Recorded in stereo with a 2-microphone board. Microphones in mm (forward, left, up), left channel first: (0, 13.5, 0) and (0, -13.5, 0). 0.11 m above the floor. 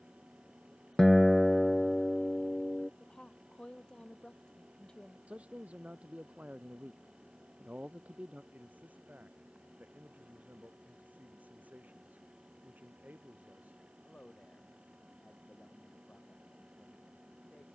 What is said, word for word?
The path coiled down abruptly into a... Such things are not to be acquired in a week. And all that could be done... It is this fact that images resemble antecedent sensations, which enables us... Hello there. As the well-known prophet once said,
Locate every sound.
1.0 s a guitar: 20° left (ahead or behind)
3.0 s a woman speaking: 30° left (ahead or behind)
5.3 s a man speaking: 55° right (ahead or behind)
8.5 s a man speaking: 75° right (ahead or behind)
14.0 s a man speaking: 55° left (ahead or behind)